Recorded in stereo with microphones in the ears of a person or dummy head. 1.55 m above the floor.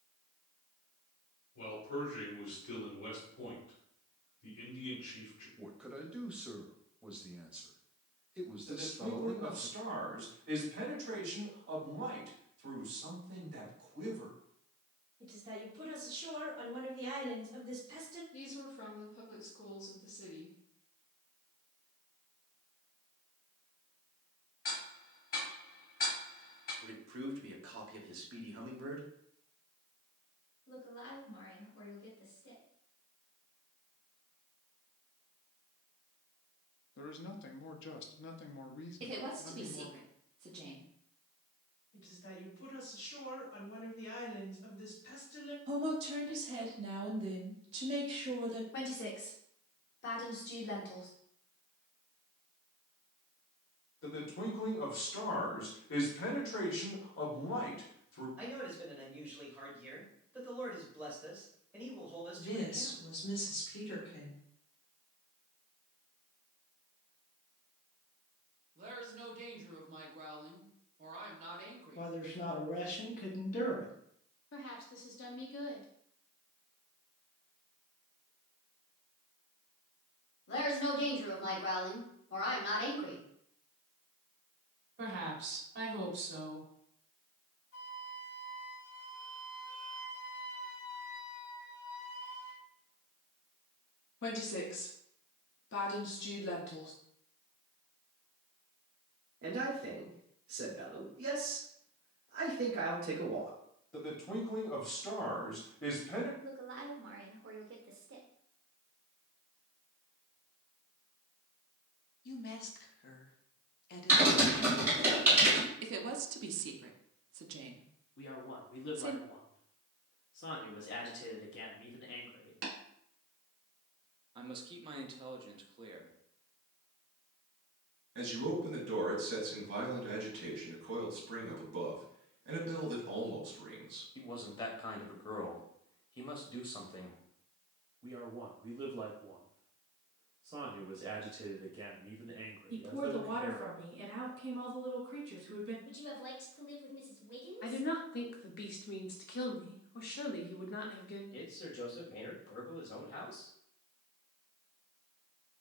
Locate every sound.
1.6 s a man speaking: 70° left (ahead or behind), 1.6 m
5.6 s a man speaking: 5° right (ahead or behind), 0.5 m
8.7 s a man speaking: 70° right (ahead or behind), 1.9 m
15.2 s a woman speaking: 25° right (ahead or behind), 1.2 m
18.3 s a woman speaking: 40° left (ahead or behind), 0.9 m
24.6 s ticking: 50° left (ahead or behind), 1.1 m
26.8 s a man speaking: 90° right, 1.0 m
30.7 s a woman speaking: 65° left (ahead or behind), 1.9 m
37.0 s a man speaking: 70° left (ahead or behind), 0.6 m
39.0 s a woman speaking: 40° right (ahead or behind), 0.9 m
41.9 s a woman speaking: 70° left (ahead or behind), 2.0 m
45.7 s a woman speaking: 40° right (ahead or behind), 1.7 m
48.7 s a woman speaking: 60° left (ahead or behind), 1.0 m
54.0 s a man speaking: 70° left (ahead or behind), 1.3 m
58.4 s a man speaking: 15° right (ahead or behind), 1.7 m
62.4 s a woman speaking: 65° left (ahead or behind), 1.5 m
68.8 s a woman speaking: 50° right (ahead or behind), 1.3 m
72.0 s a man speaking: 45° left (ahead or behind), 0.9 m
74.5 s a woman speaking: 80° left, 1.0 m
80.5 s a woman speaking: 65° left (ahead or behind), 1.5 m
85.0 s a woman speaking: 75° right (ahead or behind), 1.7 m
87.7 s a flute: 65° left (ahead or behind), 0.7 m
94.2 s a woman speaking: 70° left (ahead or behind), 0.7 m
99.4 s a man speaking: 60° right (ahead or behind), 0.9 m
103.9 s a man speaking: 25° left (ahead or behind), 0.6 m
106.4 s a woman speaking: 70° right (ahead or behind), 0.8 m
112.2 s a woman speaking: 60° left (ahead or behind), 0.8 m
114.1 s typing on a keyboard: 20° right (ahead or behind), 1.9 m
115.8 s a woman speaking: 80° right, 0.6 m
118.2 s a man speaking: 70° left (ahead or behind), 1.0 m
122.6 s tapping: 80° right, 1.4 m
124.3 s a man speaking: 30° right (ahead or behind), 0.6 m
128.2 s a man speaking: 70° right (ahead or behind), 1.4 m
134.2 s a man speaking: 25° left (ahead or behind), 0.7 m
138.0 s a man speaking: 25° right (ahead or behind), 0.5 m
142.7 s a woman speaking: 85° right, 2 m
145.8 s a woman speaking: 65° left (ahead or behind), 1.8 m
147.6 s a woman speaking: 60° left (ahead or behind), 0.7 m
151.3 s a man speaking: 65° left (ahead or behind), 1.6 m